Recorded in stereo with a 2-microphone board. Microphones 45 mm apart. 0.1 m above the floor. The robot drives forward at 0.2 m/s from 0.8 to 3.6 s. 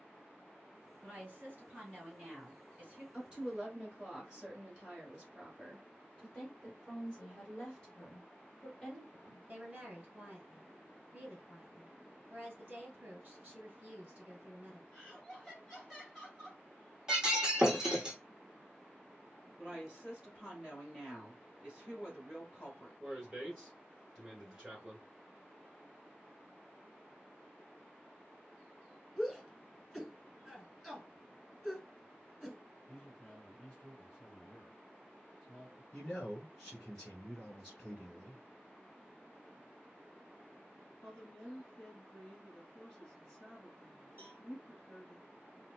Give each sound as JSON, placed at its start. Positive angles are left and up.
{"t": 1.0, "sound": "a woman speaking", "side_deg": -35, "distance_m": 1.9}
{"t": 3.1, "sound": "a woman speaking", "side_deg": -25, "distance_m": 1.6}
{"t": 6.2, "sound": "a woman speaking", "side_deg": 10, "distance_m": 1.6}
{"t": 9.5, "sound": "a woman speaking", "side_deg": -30, "distance_m": 1.2}
{"t": 14.9, "sound": "laughter", "side_deg": -5, "distance_m": 1.2}
{"t": 17.1, "sound": "breaking glass", "side_deg": -15, "distance_m": 1.2}
{"t": 19.6, "sound": "a woman speaking", "side_deg": -20, "distance_m": 1.5}
{"t": 23.0, "sound": "a man speaking", "side_deg": -10, "distance_m": 1.3}
{"t": 29.2, "sound": "a shout", "side_deg": -5, "distance_m": 1.2}
{"t": 32.9, "sound": "a man speaking", "side_deg": -5, "distance_m": 2.5}
{"t": 35.9, "sound": "a man speaking", "side_deg": -5, "distance_m": 1.8}
{"t": 41.0, "sound": "a woman speaking", "side_deg": 10, "distance_m": 1.3}
{"t": 44.2, "sound": "a cowbell", "side_deg": -45, "distance_m": 1.8}